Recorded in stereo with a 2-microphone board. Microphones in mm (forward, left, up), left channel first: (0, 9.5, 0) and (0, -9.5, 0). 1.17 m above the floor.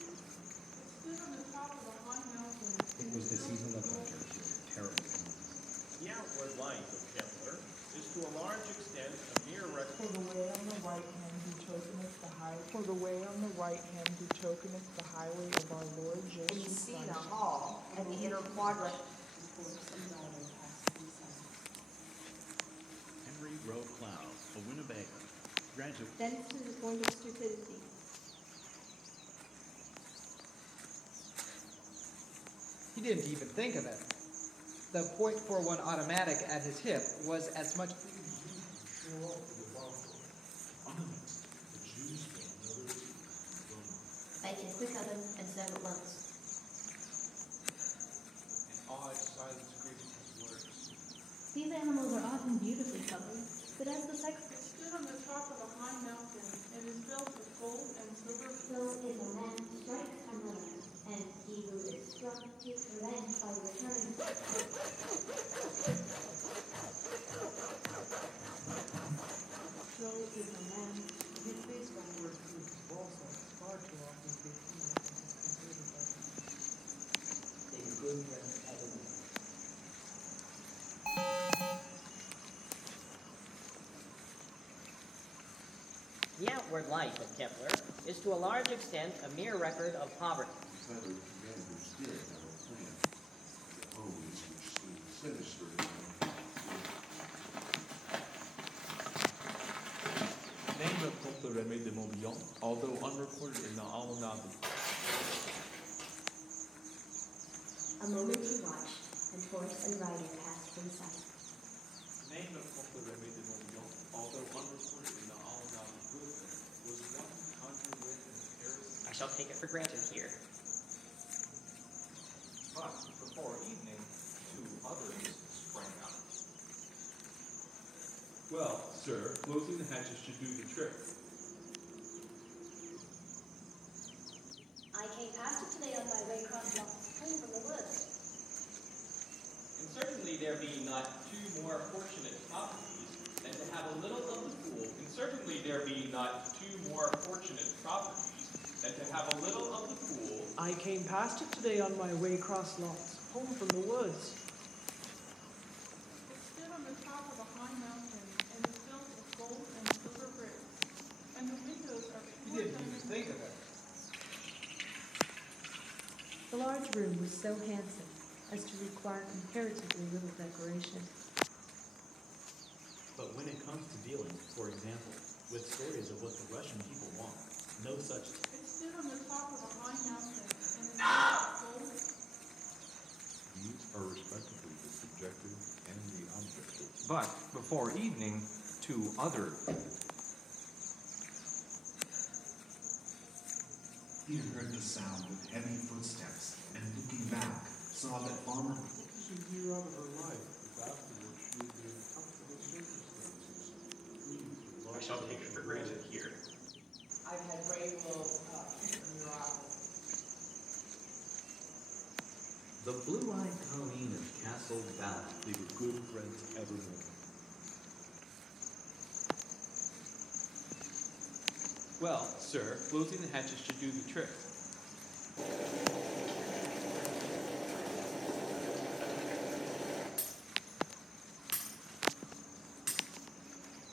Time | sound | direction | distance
0.8 | a woman speaking | 85° left | 2 m
3.0 | a man speaking | 15° left (ahead or behind) | 0.9 m
6.0 | a man speaking | 10° left (ahead or behind) | 1.2 m
10.0 | a woman speaking | 50° right (ahead or behind) | 1.4 m
12.7 | a woman speaking | 75° right (ahead or behind) | 0.6 m
16.5 | a woman speaking | 45° left (ahead or behind) | 1.4 m
17.9 | a woman speaking | 5° right (ahead or behind) | 2.5 m
23.2 | a man speaking | 25° left (ahead or behind) | 0.6 m
26.2 | a woman speaking | 5° right (ahead or behind) | 1.7 m
33.0 | a woman speaking | 35° left (ahead or behind) | 0.7 m
38.0 | a man speaking | 45° left (ahead or behind) | 3.5 m
40.9 | a man speaking | 15° left (ahead or behind) | 2.5 m
44.4 | a woman speaking | 70° left (ahead or behind) | 2.5 m
48.7 | a man speaking | 85° left | 1.9 m
51.5 | a woman speaking | 30° right (ahead or behind) | 0.9 m
54.5 | a woman speaking | 60° left (ahead or behind) | 2.5 m
58.6 | a woman speaking | 70° left (ahead or behind) | 5 m
64.2 | scissors | 15° left (ahead or behind) | 0.5 m
69.9 | a woman speaking | 70° left (ahead or behind) | 1.5 m
71.3 | a woman speaking | 15° right (ahead or behind) | 1.5 m
77.7 | a man speaking | 65° left (ahead or behind) | 4.5 m
81.1 | an alarm | 60° right (ahead or behind) | 0.8 m
86.4 | a man speaking | 75° left (ahead or behind) | 0.7 m
90.5 | a man speaking | 30° right (ahead or behind) | 2 m
95.8 | crumpling | 65° right (ahead or behind) | 0.6 m
100.7 | a man speaking | 35° right (ahead or behind) | 0.9 m
104.6 | tearing paper | 55° left (ahead or behind) | 1.8 m
108.0 | a woman speaking | 65° left (ahead or behind) | 1.1 m
112.2 | a man speaking | 85° left | 2 m
119.1 | a man speaking | 5° left (ahead or behind) | 0.9 m
122.7 | a man speaking | 70° left (ahead or behind) | 4 m
128.5 | a man speaking | 25° right (ahead or behind) | 3 m
134.9 | a woman speaking | 5° right (ahead or behind) | 3.5 m
139.8 | a man speaking | 45° left (ahead or behind) | 4 m
145.0 | a man speaking | 50° left (ahead or behind) | 2.5 m
150.6 | a woman speaking | 15° right (ahead or behind) | 0.8 m
156.3 | a woman speaking | 75° left (ahead or behind) | 1.3 m
162.4 | a woman speaking | 15° right (ahead or behind) | 1.5 m
164.1 | typing on a keyboard | 25° right (ahead or behind) | 3 m
166.5 | a woman speaking | 45° right (ahead or behind) | 0.7 m
173.2 | a man speaking | 40° right (ahead or behind) | 1.3 m
178.5 | a woman speaking | 80° left | 2.5 m
181.0 | a scream | 5° right (ahead or behind) | 3 m
183.5 | a man speaking | 25° right (ahead or behind) | 0.7 m
187.0 | a man speaking | 10° right (ahead or behind) | 0.7 m
189.7 | knocking | 70° right (ahead or behind) | 1.2 m
194.3 | a man speaking | 5° left (ahead or behind) | 2 m
199.0 | a man speaking | 60° right (ahead or behind) | 1.0 m
204.9 | a man speaking | 85° left | 1.9 m
207.2 | a woman speaking | 50° left (ahead or behind) | 3 m
212.8 | a man speaking | 70° right (ahead or behind) | 1.0 m
215.4 | a man speaking | 10° right (ahead or behind) | 0.6 m
222.0 | a man speaking | 10° left (ahead or behind) | 0.8 m
225.4 | boiling | 20° left (ahead or behind) | 1.6 m
230.2 | breaking glass | 20° right (ahead or behind) | 1.8 m